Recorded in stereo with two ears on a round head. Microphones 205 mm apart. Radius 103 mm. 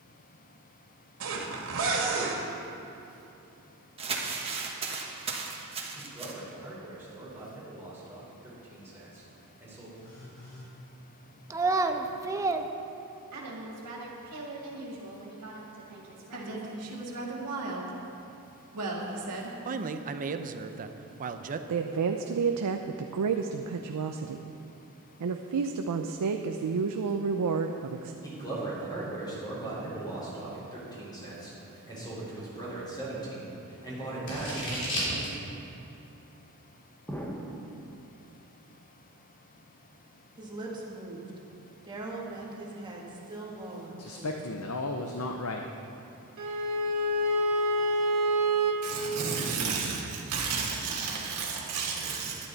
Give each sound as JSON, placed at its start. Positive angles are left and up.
{"t": 1.2, "sound": "a zipper", "side_deg": -60, "distance_m": 1.9}
{"t": 4.0, "sound": "crumpling", "side_deg": -25, "distance_m": 1.4}
{"t": 6.0, "sound": "a man speaking", "side_deg": -10, "distance_m": 4.0}
{"t": 10.0, "sound": "a phone buzzing", "side_deg": 80, "distance_m": 2.5}
{"t": 11.5, "sound": "a child speaking", "side_deg": -15, "distance_m": 0.6}
{"t": 13.3, "sound": "a woman speaking", "side_deg": -80, "distance_m": 2.5}
{"t": 16.3, "sound": "a woman speaking", "side_deg": -75, "distance_m": 2.0}
{"t": 19.6, "sound": "a man speaking", "side_deg": -35, "distance_m": 0.6}
{"t": 21.7, "sound": "a woman speaking", "side_deg": -80, "distance_m": 0.6}
{"t": 28.2, "sound": "a man speaking", "side_deg": 20, "distance_m": 4.0}
{"t": 34.3, "sound": "scissors", "side_deg": 85, "distance_m": 4.0}
{"t": 37.1, "sound": "an explosion", "side_deg": 10, "distance_m": 0.9}
{"t": 40.4, "sound": "a woman speaking", "side_deg": -20, "distance_m": 1.7}
{"t": 44.0, "sound": "a man speaking", "side_deg": 65, "distance_m": 0.6}
{"t": 46.4, "sound": "a violin", "side_deg": -65, "distance_m": 1.7}
{"t": 48.8, "sound": "tearing paper", "side_deg": -70, "distance_m": 2.0}